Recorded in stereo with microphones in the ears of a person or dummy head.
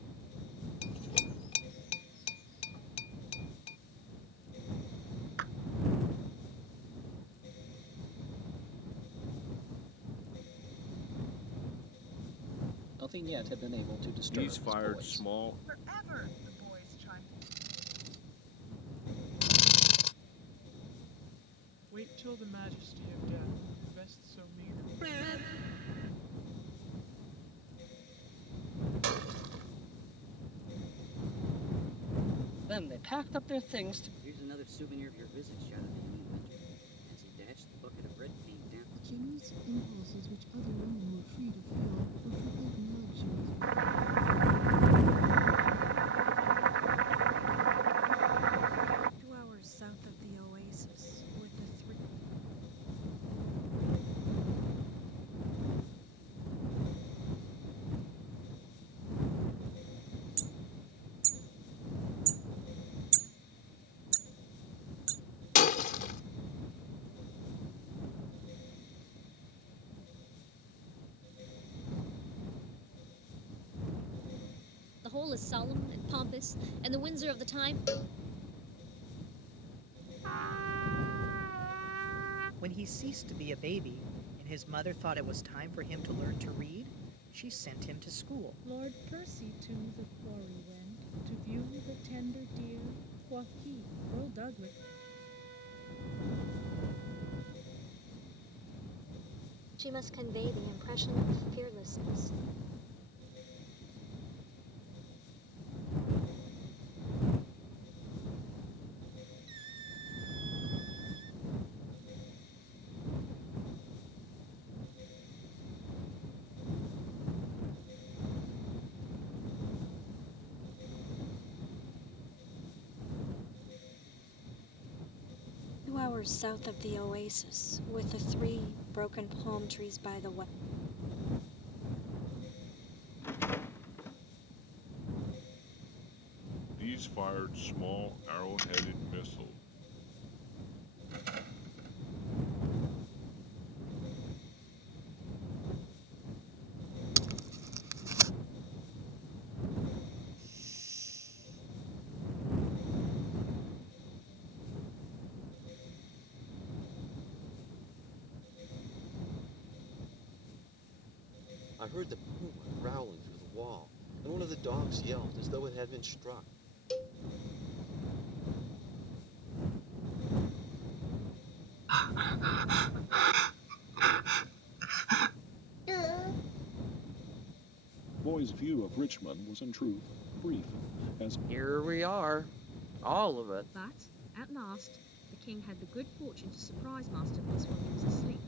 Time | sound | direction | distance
0.8 | a clink | 30° left (ahead or behind) | ?
5.4 | a clap | 60° right (ahead or behind) | ?
13.0 | a man speaking | 30° right (ahead or behind) | ?
14.3 | a man speaking | 60° left (ahead or behind) | ?
15.7 | a woman speaking | 85° right | ?
17.4 | a drill | 65° right (ahead or behind) | ?
19.4 | a drill | 35° left (ahead or behind) | ?
21.9 | a woman speaking | 65° right (ahead or behind) | ?
25.0 | singing | 50° right (ahead or behind) | ?
29.0 | breaking glass | 75° right (ahead or behind) | ?
32.7 | a man speaking | 10° right (ahead or behind) | ?
34.2 | a man speaking | 55° right (ahead or behind) | ?
39.0 | a woman speaking | 75° right (ahead or behind) | ?
43.6 | chopping | 65° right (ahead or behind) | ?
49.2 | a woman speaking | 55° right (ahead or behind) | ?
60.4 | hammering | 75° right (ahead or behind) | ?
65.5 | breaking glass | 50° left (ahead or behind) | ?
75.0 | a woman speaking | 30° right (ahead or behind) | ?
77.9 | a cowbell | 15° left (ahead or behind) | ?
80.2 | a trumpet | 85° right | ?
82.6 | a man speaking | 45° right (ahead or behind) | ?
88.6 | a woman speaking | 50° right (ahead or behind) | ?
94.8 | a flute | 70° right (ahead or behind) | ?
99.8 | a woman speaking | 30° right (ahead or behind) | ?
109.5 | a squeak | 35° right (ahead or behind) | ?
125.9 | a woman speaking | 30° left (ahead or behind) | ?
133.2 | a rattle | 15° left (ahead or behind) | ?
136.8 | a man speaking | 40° left (ahead or behind) | ?
138.6 | a camera shutter | 15° left (ahead or behind) | ?
141.1 | a rattle | 50° right (ahead or behind) | ?
147.2 | tape being pulled | 15° right (ahead or behind) | ?
150.4 | a hiss | 20° right (ahead or behind) | ?
161.8 | a man speaking | 30° right (ahead or behind) | ?
166.9 | a cowbell | centre (ahead or behind) | ?
171.9 | breathing | 65° right (ahead or behind) | ?
175.9 | a child speaking | 25° left (ahead or behind) | ?
178.2 | a man speaking | 35° left (ahead or behind) | ?
181.5 | a woman speaking | 10° right (ahead or behind) | ?
183.7 | a man speaking | 5° right (ahead or behind) | ?